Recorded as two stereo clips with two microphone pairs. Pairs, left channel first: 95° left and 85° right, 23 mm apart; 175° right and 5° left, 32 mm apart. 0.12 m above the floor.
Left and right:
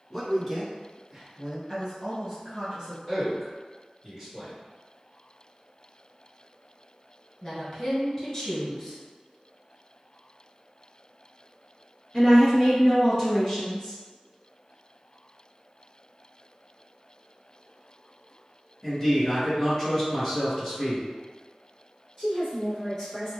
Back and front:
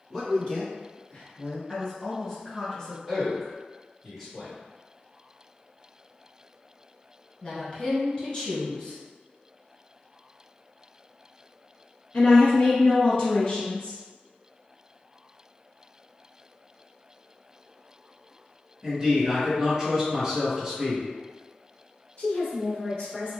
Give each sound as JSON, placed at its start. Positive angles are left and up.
{"t": 0.1, "sound": "a man speaking", "azimuth_deg": 150, "distance_m": 1.2}
{"t": 1.7, "sound": "a woman speaking", "azimuth_deg": -120, "distance_m": 1.7}
{"t": 3.1, "sound": "a man speaking", "azimuth_deg": -115, "distance_m": 1.6}
{"t": 7.4, "sound": "a woman speaking", "azimuth_deg": 140, "distance_m": 1.3}
{"t": 12.1, "sound": "a woman speaking", "azimuth_deg": 150, "distance_m": 1.9}
{"t": 18.8, "sound": "a man speaking", "azimuth_deg": 30, "distance_m": 1.8}
{"t": 22.2, "sound": "a woman speaking", "azimuth_deg": -165, "distance_m": 1.3}